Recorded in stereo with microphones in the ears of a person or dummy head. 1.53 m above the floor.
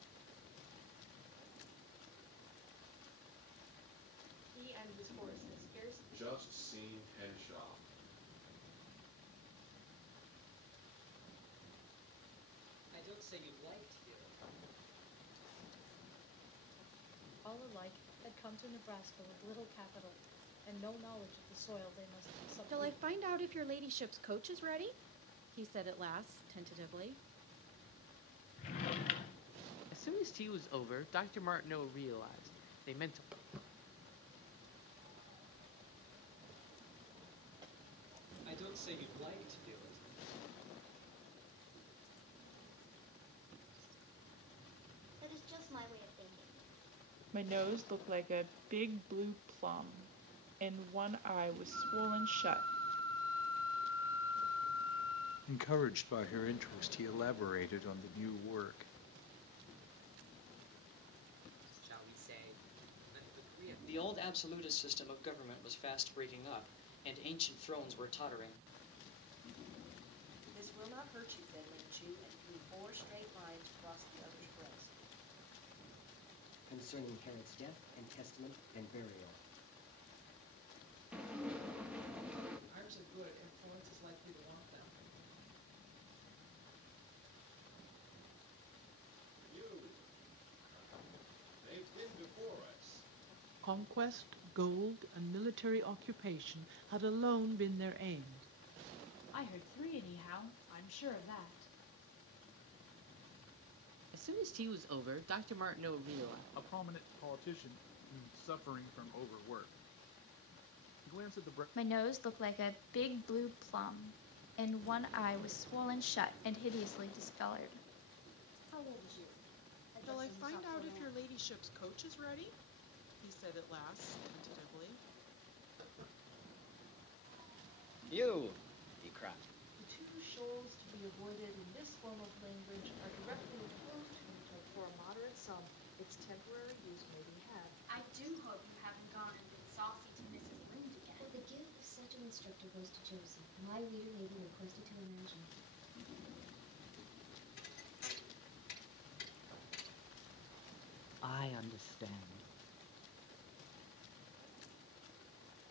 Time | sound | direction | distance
4.5 | a woman speaking | 15° right (ahead or behind) | 5.5 m
6.1 | a man speaking | 15° right (ahead or behind) | 7 m
12.9 | a man speaking | 35° right (ahead or behind) | 9.5 m
17.4 | a woman speaking | 15° left (ahead or behind) | 2.5 m
22.7 | a woman speaking | 45° right (ahead or behind) | 0.7 m
28.6 | a drawer | 25° left (ahead or behind) | 0.7 m
29.9 | a man speaking | 50° left (ahead or behind) | 0.5 m
33.3 | footsteps | 10° right (ahead or behind) | 1.8 m
38.5 | a man speaking | 40° right (ahead or behind) | 6.5 m
45.2 | a woman speaking | 25° right (ahead or behind) | 3.5 m
47.3 | a woman speaking | 40° right (ahead or behind) | 0.7 m
51.7 | a flute | 60° right (ahead or behind) | 4 m
55.5 | a man speaking | 70° left (ahead or behind) | 0.9 m
61.8 | a man speaking | 65° right (ahead or behind) | 2 m
63.9 | a man speaking | 35° left (ahead or behind) | 1.9 m
70.5 | a woman speaking | 15° right (ahead or behind) | 3.5 m
76.7 | a man speaking | 40° left (ahead or behind) | 2 m
81.1 | dishes clattering | 10° right (ahead or behind) | 1.6 m
82.7 | a woman speaking | 45° right (ahead or behind) | 5.5 m
89.5 | a man speaking | 40° right (ahead or behind) | 7 m
93.6 | a woman speaking | 60° right (ahead or behind) | 0.8 m
99.3 | a woman speaking | 80° left | 1.4 m
104.1 | a man speaking | 75° right (ahead or behind) | 0.7 m
106.5 | a man speaking | 55° left (ahead or behind) | 0.6 m
111.8 | a woman speaking | 65° left (ahead or behind) | 1.2 m
118.7 | a woman speaking | 65° left (ahead or behind) | 1.4 m
120.1 | a woman speaking | 65° left (ahead or behind) | 1.2 m
125.8 | footsteps | 50° right (ahead or behind) | 5 m
128.1 | a man speaking | 10° left (ahead or behind) | 1.0 m
129.8 | a woman speaking | 10° right (ahead or behind) | 5.5 m
134.8 | a woman speaking | 65° left (ahead or behind) | 2 m
137.9 | a woman speaking | 50° right (ahead or behind) | 7.5 m
141.2 | a woman speaking | 45° right (ahead or behind) | 6 m
147.6 | a thud | 65° left (ahead or behind) | 4 m
151.2 | a man speaking | 25° left (ahead or behind) | 0.6 m